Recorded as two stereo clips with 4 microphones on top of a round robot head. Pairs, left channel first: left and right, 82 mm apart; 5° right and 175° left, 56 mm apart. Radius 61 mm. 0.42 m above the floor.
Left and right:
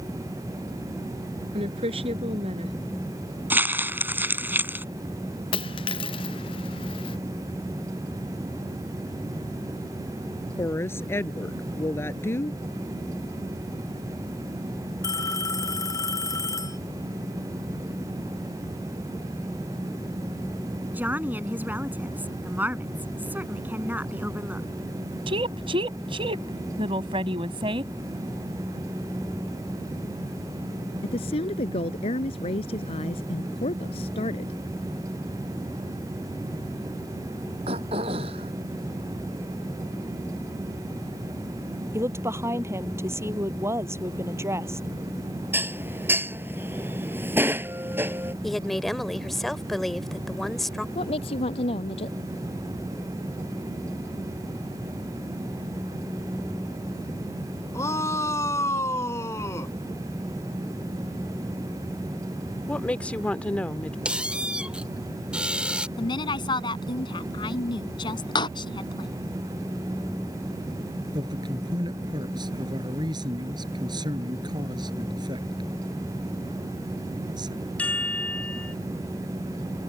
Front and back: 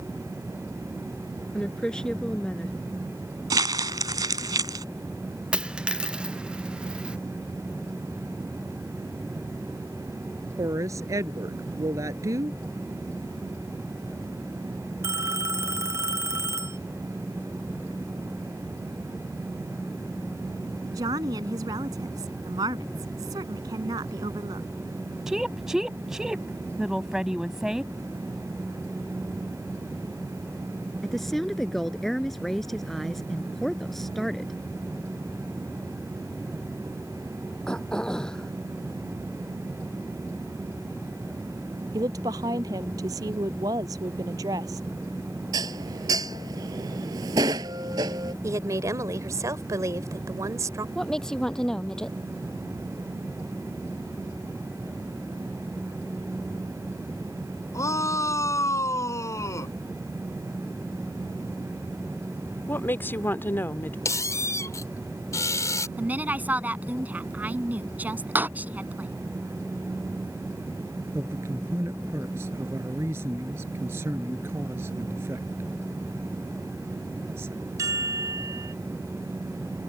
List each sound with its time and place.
1.5 s a woman speaking: 85° right
3.5 s crumpling: 155° right
5.5 s a dropped coin: 105° left
10.6 s a woman speaking: 150° left
15.0 s a phone ringing: 140° left
20.9 s a woman speaking: 160° right
25.3 s a woman speaking: 100° right
31.0 s a woman speaking: 80° left
37.7 s throat clearing: 85° right
41.9 s a woman speaking: 150° right
45.5 s dishes clattering: 155° right
48.4 s a woman speaking: 175° left
51.0 s a woman speaking: 75° left
57.7 s a shout: 25° left
62.7 s a woman speaking: 20° left
64.0 s a squeak: 15° right
66.0 s a woman speaking: 115° left
68.3 s a door slam: 120° left
71.1 s a man speaking: 125° right
77.8 s a chime: 160° left